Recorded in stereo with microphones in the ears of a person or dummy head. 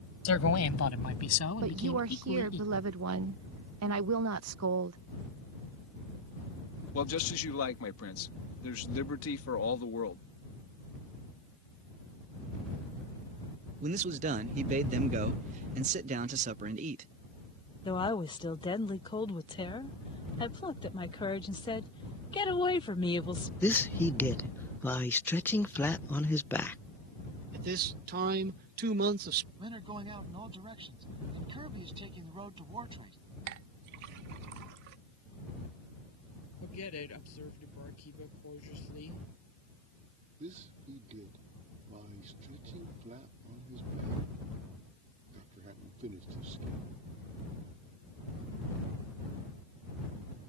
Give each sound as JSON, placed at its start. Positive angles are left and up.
{"t": 0.2, "sound": "a man speaking", "side_deg": 90}
{"t": 1.6, "sound": "a woman speaking", "side_deg": -80}
{"t": 6.9, "sound": "a man speaking", "side_deg": 80}
{"t": 13.8, "sound": "a man speaking", "side_deg": -35}
{"t": 17.9, "sound": "a woman speaking", "side_deg": 25}
{"t": 23.6, "sound": "a man speaking", "side_deg": 10}
{"t": 27.5, "sound": "a man speaking", "side_deg": -50}
{"t": 29.6, "sound": "a man speaking", "side_deg": -25}
{"t": 33.5, "sound": "a clink", "side_deg": -55}
{"t": 36.6, "sound": "a woman speaking", "side_deg": 85}
{"t": 40.4, "sound": "a man speaking", "side_deg": -40}